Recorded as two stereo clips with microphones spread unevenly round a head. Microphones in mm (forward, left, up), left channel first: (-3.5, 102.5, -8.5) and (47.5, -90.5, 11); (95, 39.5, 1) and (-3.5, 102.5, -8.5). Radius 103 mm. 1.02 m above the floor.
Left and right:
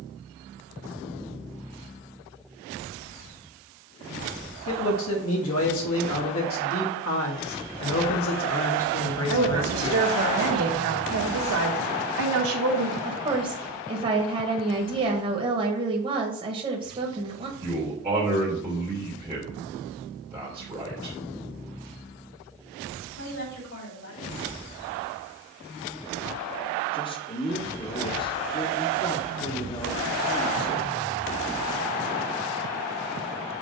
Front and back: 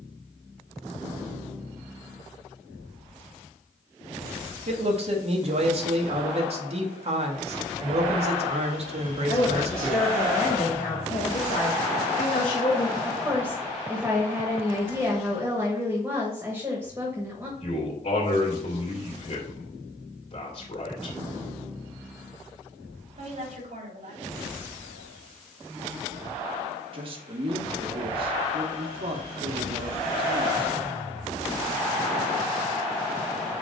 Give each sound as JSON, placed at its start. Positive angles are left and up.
{"t": 4.7, "sound": "a man speaking", "azimuth_deg": 120, "distance_m": 1.8}
{"t": 9.3, "sound": "a woman speaking", "azimuth_deg": -85, "distance_m": 1.1}
{"t": 13.1, "sound": "a woman speaking", "azimuth_deg": -140, "distance_m": 1.1}
{"t": 17.6, "sound": "a man speaking", "azimuth_deg": 5, "distance_m": 3.0}
{"t": 23.2, "sound": "a woman speaking", "azimuth_deg": 135, "distance_m": 3.0}
{"t": 26.9, "sound": "a man speaking", "azimuth_deg": 160, "distance_m": 1.2}